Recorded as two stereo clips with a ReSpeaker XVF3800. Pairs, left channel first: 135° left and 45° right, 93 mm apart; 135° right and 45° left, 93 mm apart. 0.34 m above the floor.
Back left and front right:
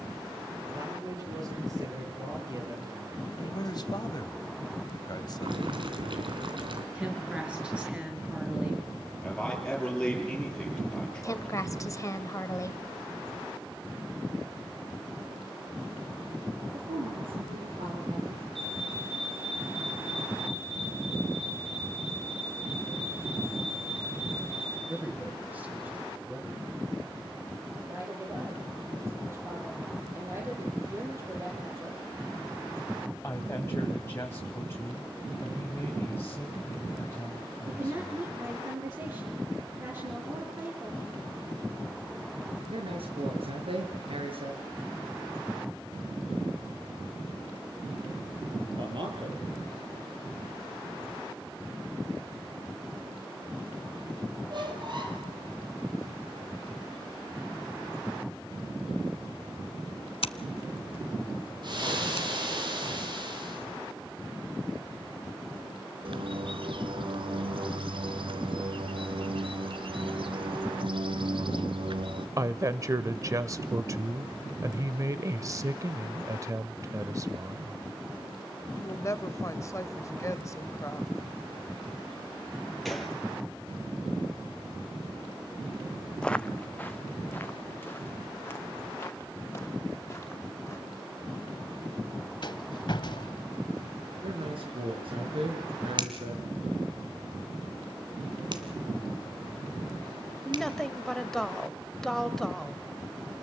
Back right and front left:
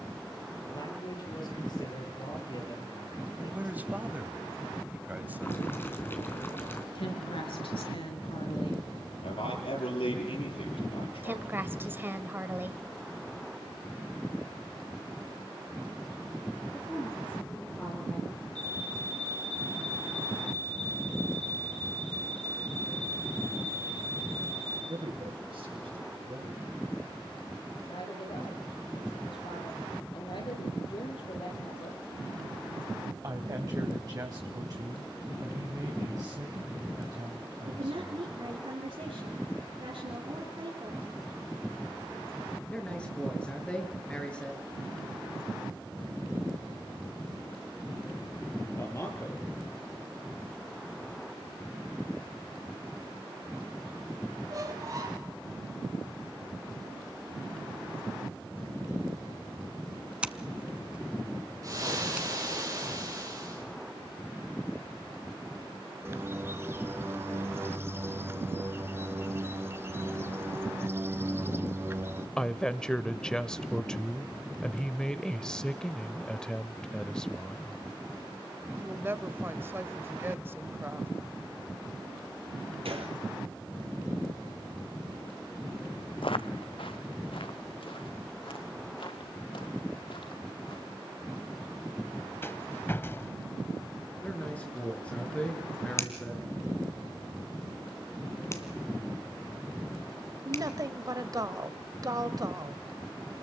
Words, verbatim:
Language was considered God-given. Where's Father? cried Simon. Kemp grasped his hand heartily. Have I ever laid anything to my charge? Kemp grasped his hand heartily. I venture to jest for two, and you may be certainly account for it. You cannot meet by conversation, rational or playful. They're nice boys, aren't they? Harry said. But Marco. I ventured a jest or two, and he made a sickening attempt at a smile. You will never find ciphers again, said Kraft. They're nice boys, aren't they? Harry said. Nothing but a doll. Doll, doll.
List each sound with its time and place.
0.7 s a man speaking: 100° right, 8.5 m
3.4 s a man speaking: 110° left, 1.8 m
5.4 s boiling: 70° right, 3.5 m
7.0 s a woman speaking: 125° right, 6 m
9.2 s a man speaking: 145° right, 9.5 m
11.2 s a woman speaking: 100° left, 1.7 m
16.7 s a woman speaking: 65° right, 7.5 m
18.6 s a fire alarm: 60° right, 6 m
24.9 s a man speaking: 25° left, 6.5 m
27.9 s a woman speaking: 105° right, 8 m
33.2 s a woman speaking: 75° left, 2.5 m
37.7 s a woman speaking: 10° left, 6 m
42.7 s a man speaking: 55° right, 5.5 m
48.8 s a man speaking: 80° right, 6.5 m
54.5 s a squeak: 5° right, 4.5 m
60.2 s scissors: 120° left, 0.8 m
61.6 s frying: 5° right, 5 m
66.0 s a bird: 20° right, 0.8 m
72.4 s a woman speaking: 60° right, 0.9 m
78.8 s a woman speaking: 100° left, 1.3 m
82.8 s a gunshot: 45° left, 3.5 m
86.2 s footsteps: 145° right, 0.9 m; by 90.8 s 160° right, 6 m
92.4 s a rattle: 160° left, 1.0 m
94.2 s a man speaking: 60° right, 5.5 m
96.0 s a finger snap: 75° right, 2.5 m
100.5 s a woman speaking: 50° left, 1.6 m